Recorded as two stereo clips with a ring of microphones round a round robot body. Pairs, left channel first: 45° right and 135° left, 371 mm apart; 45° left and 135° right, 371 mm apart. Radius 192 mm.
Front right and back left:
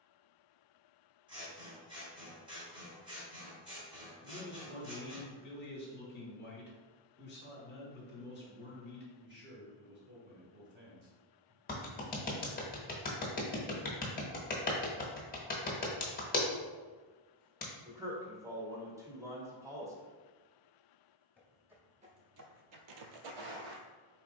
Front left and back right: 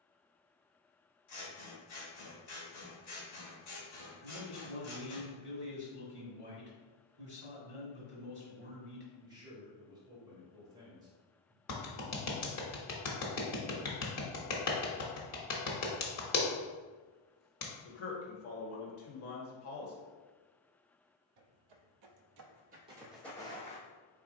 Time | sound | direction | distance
1.3 | scissors | 60° left | 1.5 m
4.2 | a man speaking | straight ahead | 1.6 m
9.2 | a man speaking | 155° left | 1.5 m
11.7 | a clap | 15° left | 1.1 m
17.9 | a man speaking | 60° left | 1.1 m
21.4 | footsteps | 130° right | 0.8 m